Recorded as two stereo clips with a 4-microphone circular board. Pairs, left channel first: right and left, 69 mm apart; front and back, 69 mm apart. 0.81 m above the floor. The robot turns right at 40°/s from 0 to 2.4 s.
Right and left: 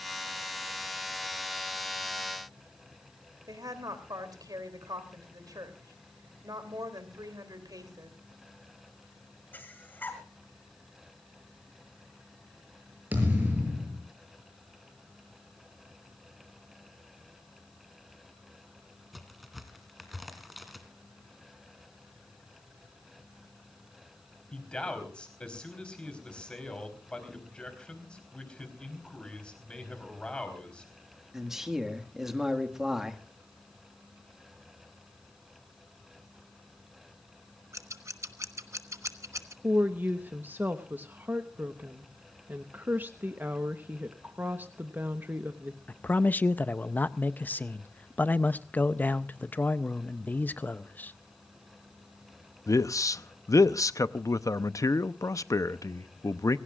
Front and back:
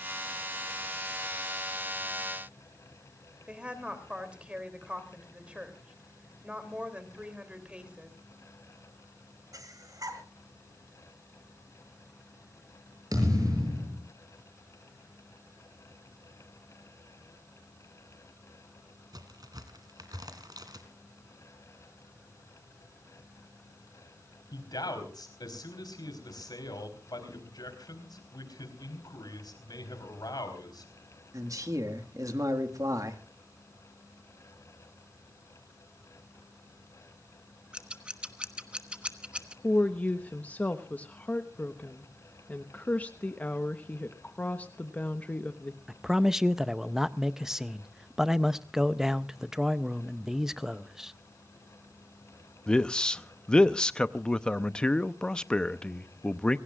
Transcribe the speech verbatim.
They had not far to carry the coffin to the church, not more than three hundred paces. He doubts, as soon as he is assailed by the objections which his inquiries may have aroused. And here is my reply. Poor youth himself was heartbroken and cursed the hour he had crossed the boundary of the... I promise you that I will not make a scene, but I must go down to the drawing room in these clothes. This, this, coupled with our material prosperity, will bring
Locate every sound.
3.5 s a woman speaking: 105° left, 3 m
9.5 s breathing: 150° right, 2.5 m
13.1 s a thud: 155° left, 7 m
19.1 s a crack: straight behind, 1.8 m
24.5 s a man speaking: 15° right, 4 m
31.3 s a man speaking: 170° left, 1.5 m
37.7 s scissors: 110° left, 1.1 m
39.6 s a woman speaking: 50° left, 0.9 m
45.9 s a man speaking: 105° right, 0.6 m
52.7 s a man speaking: 75° right, 0.6 m